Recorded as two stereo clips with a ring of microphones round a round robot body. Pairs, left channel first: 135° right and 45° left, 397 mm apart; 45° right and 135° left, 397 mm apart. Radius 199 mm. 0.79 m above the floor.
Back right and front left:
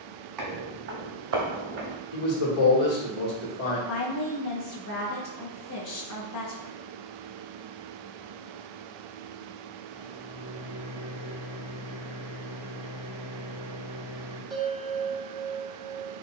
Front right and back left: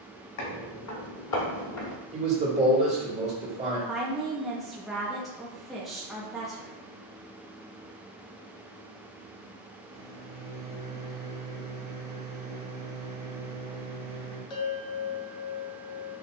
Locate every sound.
0.4 s footsteps: straight ahead, 1.8 m; by 2.0 s 10° right, 1.1 m
2.1 s a man speaking: 150° right, 2 m
3.9 s a woman speaking: 135° right, 0.9 m
9.9 s a microwave: 165° right, 2.5 m
14.5 s a bell: 45° right, 0.9 m